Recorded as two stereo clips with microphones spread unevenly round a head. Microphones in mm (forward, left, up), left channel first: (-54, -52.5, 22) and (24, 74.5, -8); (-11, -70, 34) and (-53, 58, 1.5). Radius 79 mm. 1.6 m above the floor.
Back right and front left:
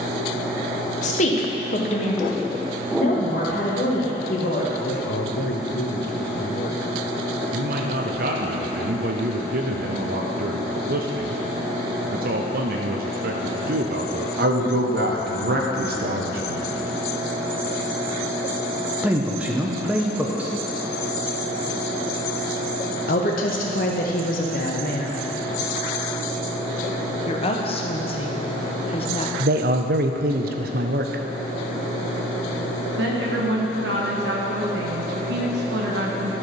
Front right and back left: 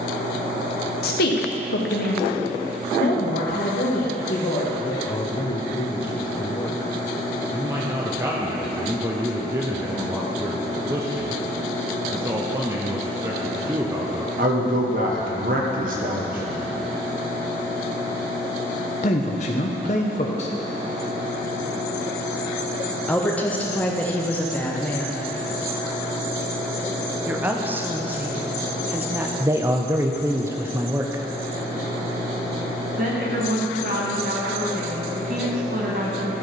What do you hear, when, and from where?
1.0 s a woman speaking: 75° right, 1.2 m
2.9 s a woman speaking: 90° right, 1.4 m
4.8 s a man speaking: 120° right, 0.9 m
7.5 s a man speaking: 40° left, 0.6 m
14.4 s a man speaking: 75° left, 1.2 m
19.0 s a man speaking: 25° right, 0.9 m
23.1 s a woman speaking: 150° right, 1.3 m
27.3 s a woman speaking: 170° right, 1.0 m
29.4 s a man speaking: 40° left, 0.6 m
33.0 s a woman speaking: 65° left, 1.6 m